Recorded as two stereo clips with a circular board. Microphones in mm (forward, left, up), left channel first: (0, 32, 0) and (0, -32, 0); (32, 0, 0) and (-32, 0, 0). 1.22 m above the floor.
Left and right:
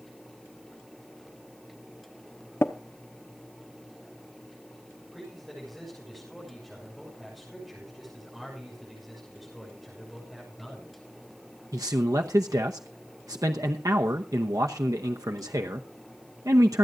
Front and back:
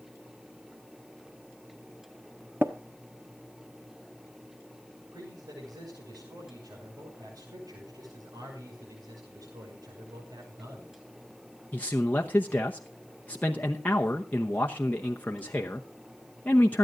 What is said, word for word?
Creeds that exist to destroy each other both have strictures, just as armies that exist to destroy each other both have none. He soon left his desk, spent an hour in washing the ink from his hair, and returned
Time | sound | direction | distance
2.6 | tapping | 135° left | 1.1 m
5.1 | a man speaking | straight behind | 6 m
11.7 | a man speaking | 65° right | 0.9 m